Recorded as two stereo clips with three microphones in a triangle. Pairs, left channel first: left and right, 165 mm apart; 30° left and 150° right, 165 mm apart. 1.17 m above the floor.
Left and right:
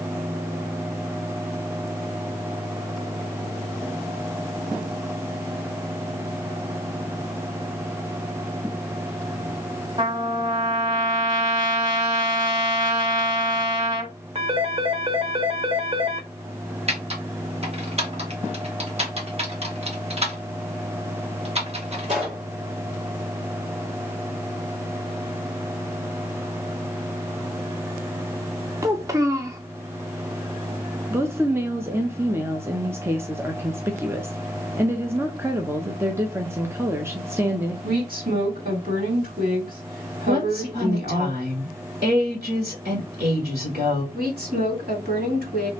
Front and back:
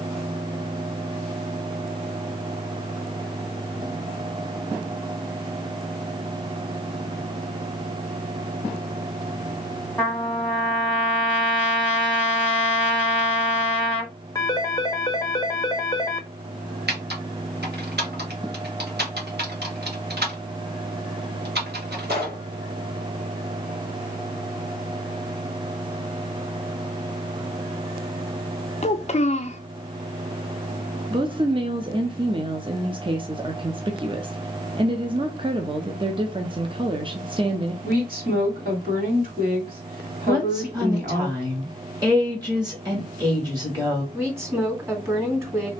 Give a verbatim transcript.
Both the males and females in these cases are conspicuous, and it is not credible that their difference in color should stand in weak smoke of burning twigs. Once upon a time, ages and ages ago, weak smoke of burning twigs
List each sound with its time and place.
10.0 s a trumpet: 45° right, 1.4 m
14.3 s a phone ringing: 40° right, 0.8 m
16.9 s typing on a keyboard: 140° right, 1.4 m
22.1 s a pop: 130° right, 2.5 m
28.8 s a child speaking: 20° right, 0.5 m
31.1 s a woman speaking: 150° right, 0.7 m
37.8 s a woman speaking: 120° right, 2.5 m
40.3 s a woman speaking: 85° right, 1.9 m
44.1 s a woman speaking: 75° right, 2 m